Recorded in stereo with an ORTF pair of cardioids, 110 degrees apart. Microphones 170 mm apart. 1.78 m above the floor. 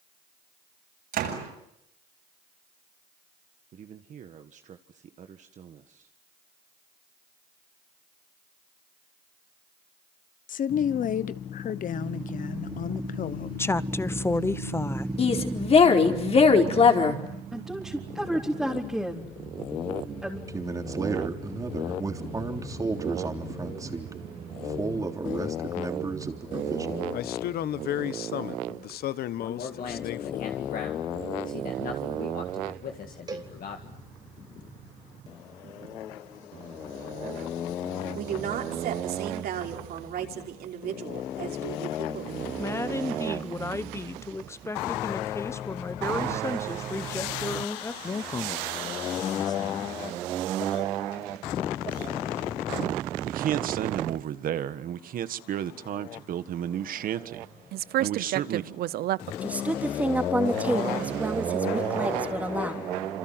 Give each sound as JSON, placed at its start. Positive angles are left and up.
{"t": 1.1, "sound": "a door slam", "azimuth_deg": -70, "distance_m": 7.5}
{"t": 3.7, "sound": "a man speaking", "azimuth_deg": -45, "distance_m": 1.6}
{"t": 10.5, "sound": "a woman speaking", "azimuth_deg": 50, "distance_m": 1.1}
{"t": 13.6, "sound": "a woman speaking", "azimuth_deg": 15, "distance_m": 0.9}
{"t": 15.2, "sound": "a woman speaking", "azimuth_deg": 35, "distance_m": 4.5}
{"t": 17.5, "sound": "a woman speaking", "azimuth_deg": 0, "distance_m": 4.0}
{"t": 20.5, "sound": "a man speaking", "azimuth_deg": -20, "distance_m": 3.5}
{"t": 27.1, "sound": "a man speaking", "azimuth_deg": 70, "distance_m": 1.2}
{"t": 29.4, "sound": "a man speaking", "azimuth_deg": 55, "distance_m": 2.0}
{"t": 33.3, "sound": "a cowbell", "azimuth_deg": -25, "distance_m": 2.0}
{"t": 38.1, "sound": "a woman speaking", "azimuth_deg": -65, "distance_m": 5.5}
{"t": 42.6, "sound": "a woman speaking", "azimuth_deg": 15, "distance_m": 0.9}
{"t": 48.0, "sound": "a man speaking", "azimuth_deg": 25, "distance_m": 0.6}
{"t": 53.2, "sound": "a man speaking", "azimuth_deg": -55, "distance_m": 1.7}
{"t": 57.7, "sound": "a woman speaking", "azimuth_deg": -70, "distance_m": 0.8}
{"t": 59.4, "sound": "a woman speaking", "azimuth_deg": -10, "distance_m": 3.5}